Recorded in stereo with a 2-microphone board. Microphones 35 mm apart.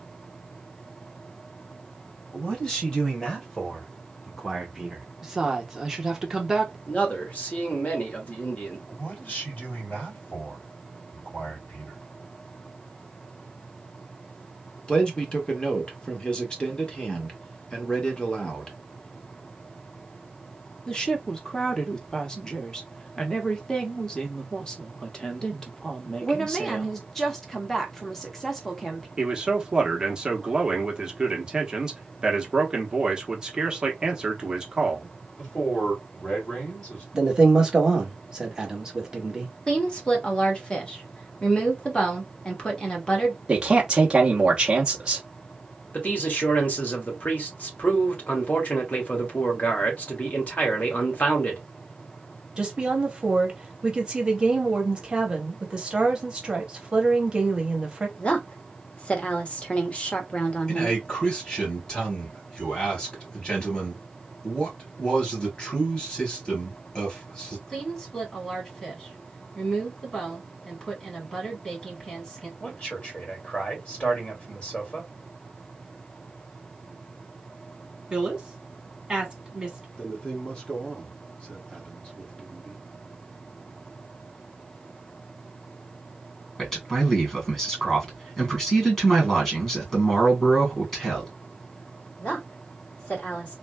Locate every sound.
2.3 s a man speaking: 25° left (ahead or behind), 2 m; by 5.1 s 5° right (ahead or behind), 0.9 m
5.2 s a woman speaking: 10° right (ahead or behind), 0.9 m
6.9 s a man speaking: 40° left (ahead or behind), 1.3 m
8.9 s a man speaking: 50° left (ahead or behind), 2.5 m
14.9 s a man speaking: 25° left (ahead or behind), 1.0 m
20.9 s a woman speaking: 20° left (ahead or behind), 0.8 m
26.2 s a woman speaking: 10° left (ahead or behind), 0.9 m
29.2 s a man speaking: 20° right (ahead or behind), 0.8 m
35.4 s a man speaking: 35° left (ahead or behind), 2 m
37.1 s a man speaking: 15° right (ahead or behind), 1.1 m
39.7 s a woman speaking: 25° left (ahead or behind), 1.2 m
43.5 s a man speaking: 20° right (ahead or behind), 0.7 m
45.9 s a man speaking: 45° left (ahead or behind), 1.4 m
52.6 s a woman speaking: 25° right (ahead or behind), 1.1 m
58.2 s a woman speaking: 35° left (ahead or behind), 1.0 m
60.7 s a man speaking: 20° left (ahead or behind), 2.5 m
67.7 s a woman speaking: 15° left (ahead or behind), 2 m
72.6 s a man speaking: 30° left (ahead or behind), 2 m
78.1 s a woman speaking: 15° right (ahead or behind), 1.2 m
80.0 s a man speaking: 30° left (ahead or behind), 1.1 m
86.6 s a man speaking: 10° left (ahead or behind), 1.7 m
92.2 s a woman speaking: 45° left (ahead or behind), 2 m